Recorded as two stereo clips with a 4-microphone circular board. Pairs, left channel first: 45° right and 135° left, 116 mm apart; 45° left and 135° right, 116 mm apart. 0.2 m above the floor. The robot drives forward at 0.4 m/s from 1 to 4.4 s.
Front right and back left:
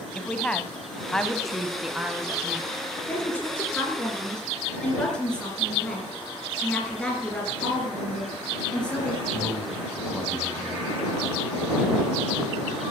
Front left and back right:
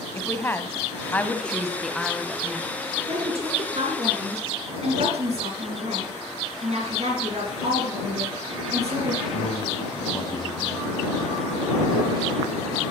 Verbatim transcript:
If we had, I would choose the island of Nick. Then we took the compromise and got himself in the rock. And after that he loved all of them, and so did he.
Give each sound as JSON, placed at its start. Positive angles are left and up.
{"t": 0.1, "sound": "a woman speaking", "azimuth_deg": 20, "distance_m": 1.0}
{"t": 3.1, "sound": "a woman speaking", "azimuth_deg": -115, "distance_m": 3.0}
{"t": 9.3, "sound": "a man speaking", "azimuth_deg": 45, "distance_m": 1.2}